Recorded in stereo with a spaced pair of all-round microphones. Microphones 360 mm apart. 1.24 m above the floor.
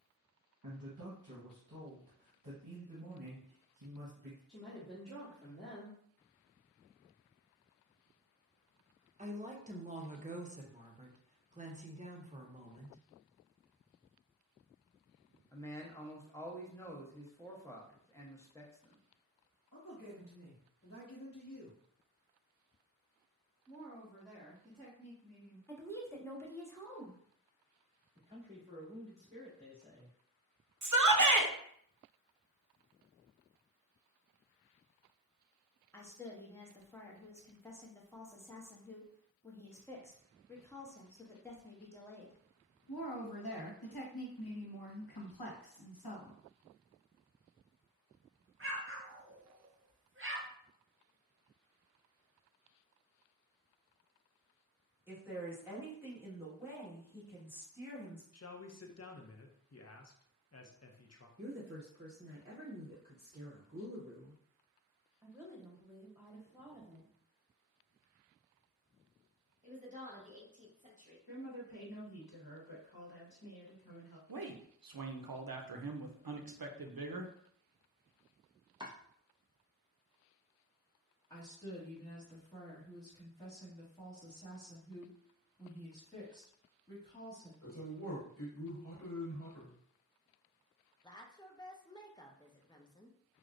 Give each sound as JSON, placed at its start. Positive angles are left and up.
{"t": 0.6, "sound": "a man speaking", "side_deg": -60, "distance_m": 1.0}
{"t": 4.5, "sound": "a woman speaking", "side_deg": 0, "distance_m": 1.2}
{"t": 9.2, "sound": "a woman speaking", "side_deg": -20, "distance_m": 0.6}
{"t": 15.5, "sound": "a man speaking", "side_deg": 10, "distance_m": 0.7}
{"t": 19.7, "sound": "a man speaking", "side_deg": 40, "distance_m": 0.8}
{"t": 23.7, "sound": "a woman speaking", "side_deg": 5, "distance_m": 1.1}
{"t": 25.7, "sound": "a woman speaking", "side_deg": 5, "distance_m": 0.8}
{"t": 28.1, "sound": "a man speaking", "side_deg": -15, "distance_m": 1.8}
{"t": 30.8, "sound": "a shout", "side_deg": -55, "distance_m": 0.6}
{"t": 35.9, "sound": "a woman speaking", "side_deg": 5, "distance_m": 0.7}
{"t": 42.9, "sound": "a woman speaking", "side_deg": 85, "distance_m": 1.0}
{"t": 48.6, "sound": "an explosion", "side_deg": -35, "distance_m": 0.6}
{"t": 55.1, "sound": "a woman speaking", "side_deg": -5, "distance_m": 1.5}
{"t": 58.3, "sound": "a man speaking", "side_deg": 45, "distance_m": 0.5}
{"t": 61.4, "sound": "a woman speaking", "side_deg": -25, "distance_m": 0.7}
{"t": 65.2, "sound": "a woman speaking", "side_deg": -5, "distance_m": 1.2}
{"t": 69.6, "sound": "a woman speaking", "side_deg": -20, "distance_m": 0.8}
{"t": 71.3, "sound": "a woman speaking", "side_deg": 70, "distance_m": 1.0}
{"t": 74.3, "sound": "a man speaking", "side_deg": -75, "distance_m": 0.6}
{"t": 78.8, "sound": "chopping", "side_deg": -15, "distance_m": 0.7}
{"t": 81.3, "sound": "a woman speaking", "side_deg": 10, "distance_m": 1.7}
{"t": 87.6, "sound": "a man speaking", "side_deg": 60, "distance_m": 1.2}
{"t": 91.0, "sound": "a woman speaking", "side_deg": 10, "distance_m": 0.5}